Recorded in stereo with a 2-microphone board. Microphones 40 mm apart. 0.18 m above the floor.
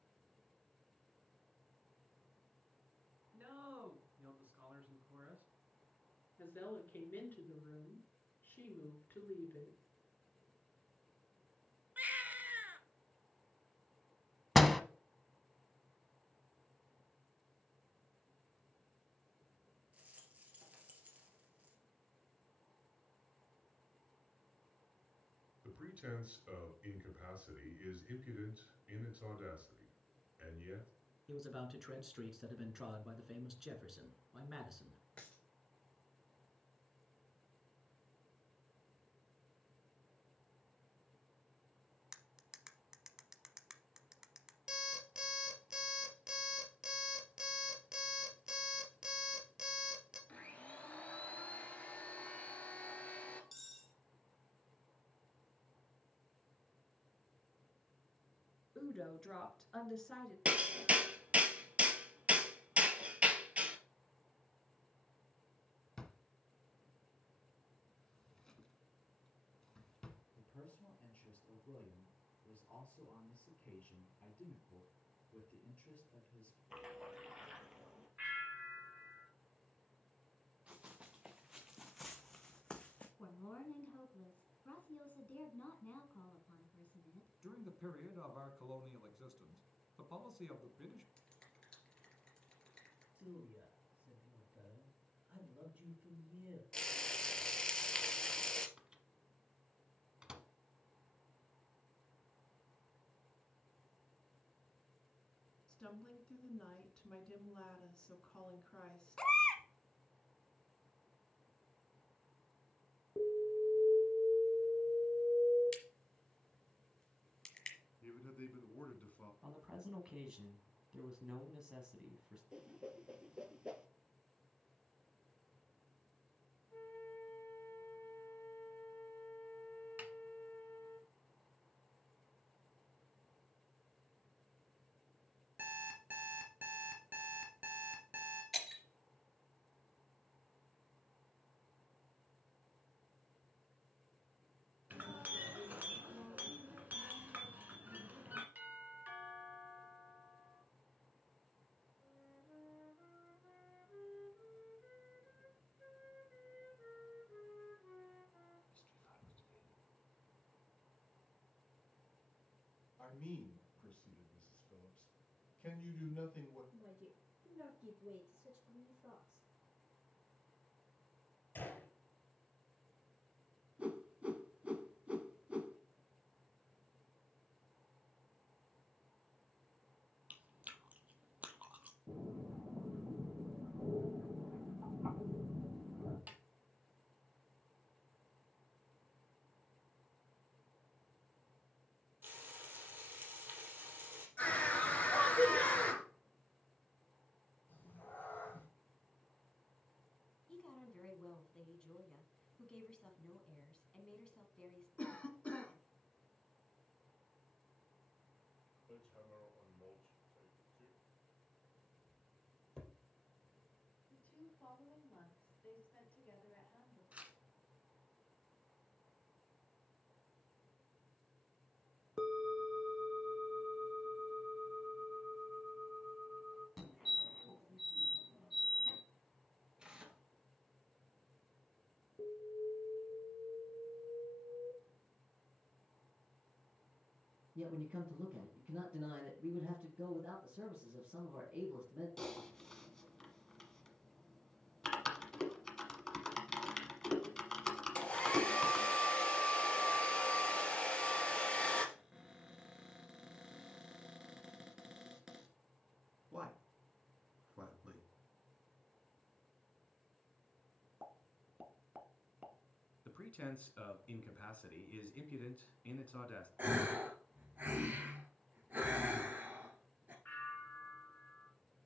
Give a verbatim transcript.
No, yelled the scholars in chorus. As Ella came into the room, she moved to leave it. The pretense of incapacity is impudent in its audacity, and yet... He was about to tread streets that had been trod by the famous Jefferson, by Madison. Udo dropped undecidedly. The personal interest of William was also on this occasion identical with the interest of his... Forlorn and hopeless, Graciosa dared not now call upon Percinet. During the period of our colonial existence, the policy of the British... Sylvia, said Lord Durham, I've loved you for years. Stumbling through the night to my dim lattice, O calling Christ. Even had they been ordered to follow. On the present occasion, there was no necessity for... I mean, proceeded Missus Phillips, can you do nothing what... My dear, do not give way to such gloomy thoughts. Very well with Lady Julia, who gave herself no airs and made herself very Let's hammer on mulch, take two. The two following months they spent together at Hamburg. Yet when you come to look at it, you cannot deny that we would have to go without the services of some of our ablest men. What? Quietly. The pretense of incapacity is impudent in its audacity.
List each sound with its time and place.
3.3 s a man speaking: 50° right (ahead or behind), 2.5 m
6.4 s a woman speaking: 60° left (ahead or behind), 3 m
12.0 s a baby crying: 45° right (ahead or behind), 0.7 m
14.6 s a door slam: centre (ahead or behind), 0.7 m
19.9 s a rattle: 45° right (ahead or behind), 1.8 m
25.6 s a man speaking: 40° right (ahead or behind), 3.5 m
31.3 s a man speaking: 5° right (ahead or behind), 2 m
35.2 s a dropped coin: 30° left (ahead or behind), 3.5 m
42.1 s cutlery clinking: 15° right (ahead or behind), 0.7 m
44.7 s an alarm clock: 15° right (ahead or behind), 1.7 m
50.3 s a blender: 40° left (ahead or behind), 1.3 m
53.5 s cutlery clinking: 5° left (ahead or behind), 1.3 m
58.8 s a woman speaking: 15° left (ahead or behind), 2.0 m
60.5 s hammering: 35° right (ahead or behind), 1.0 m
66.0 s a drawer: 15° left (ahead or behind), 1.0 m
70.4 s a man speaking: 40° left (ahead or behind), 4.5 m
76.7 s a splash: 15° right (ahead or behind), 2 m
78.2 s a bell: 45° right (ahead or behind), 4 m
80.7 s running footsteps: 35° right (ahead or behind), 1.4 m; by 83.1 s 45° left (ahead or behind), 0.9 m
83.2 s a woman speaking: 40° left (ahead or behind), 1.9 m
87.4 s a man speaking: 10° right (ahead or behind), 1.8 m
91.2 s a finger snap: 25° left (ahead or behind), 3 m
93.2 s a man speaking: 35° right (ahead or behind), 3.5 m
96.7 s frying: 20° left (ahead or behind), 0.9 m
98.8 s a microwave: 25° right (ahead or behind), 0.9 m
105.7 s a woman speaking: 20° left (ahead or behind), 2 m
109.2 s a baby crying: 25° left (ahead or behind), 1.0 m
113.2 s an alarm: 25° left (ahead or behind), 0.9 m
115.7 s a crack: 20° left (ahead or behind), 1.5 m
118.0 s a man speaking: 40° left (ahead or behind), 1.4 m
119.4 s a man speaking: 20° right (ahead or behind), 1.6 m
122.5 s a whoosh: 25° right (ahead or behind), 0.7 m
126.7 s a flute: 50° left (ahead or behind), 3.5 m
130.0 s a snare drum: 50° right (ahead or behind), 0.9 m
135.6 s an alarm clock: 60° right (ahead or behind), 1.7 m
138.5 s breaking glass: centre (ahead or behind), 2.0 m
144.9 s a clink: 50° right (ahead or behind), 1.6 m
148.6 s a doorbell: 55° right (ahead or behind), 3.5 m
152.0 s a flute: 5° right (ahead or behind), 2.5 m
158.7 s whispering: 30° left (ahead or behind), 2 m
163.0 s a man speaking: 30° left (ahead or behind), 4 m
166.7 s a woman speaking: 25° right (ahead or behind), 3 m
171.6 s a gunshot: 55° left (ahead or behind), 3.5 m
173.8 s a whoosh: 40° right (ahead or behind), 0.8 m
180.3 s chewing: 40° right (ahead or behind), 0.9 m
182.1 s breathing: 50° right (ahead or behind), 3 m
186.3 s a snare drum: 40° right (ahead or behind), 0.9 m
192.2 s frying: 60° right (ahead or behind), 3 m
194.4 s a scream: 45° left (ahead or behind), 3.5 m
197.7 s a cat meowing: 55° left (ahead or behind), 1.5 m
200.5 s a woman speaking: 25° left (ahead or behind), 1.7 m
205.0 s a cough: 35° left (ahead or behind), 2.5 m
208.9 s hammering: 20° left (ahead or behind), 3.5 m
214.1 s a woman speaking: 40° left (ahead or behind), 4.5 m
217.1 s tearing paper: 40° right (ahead or behind), 1.1 m
222.2 s a bell: 20° right (ahead or behind), 0.6 m
226.8 s a fire alarm: centre (ahead or behind), 2.5 m
229.8 s tearing paper: 25° right (ahead or behind), 1.8 m
232.2 s an alarm: 45° left (ahead or behind), 1.4 m
237.6 s a man speaking: 30° right (ahead or behind), 3 m
242.2 s typing on a keyboard: 15° left (ahead or behind), 1.2 m
247.9 s a hair dryer: 35° left (ahead or behind), 3 m
251.9 s a cupboard door: 15° right (ahead or behind), 1.6 m
256.3 s a man speaking: 30° right (ahead or behind), 2.5 m
261.0 s a pop: 40° right (ahead or behind), 0.8 m
263.1 s a man speaking: 40° left (ahead or behind), 1.5 m
266.6 s a gasp: 55° right (ahead or behind), 1.5 m
270.2 s a bell: 50° left (ahead or behind), 1.8 m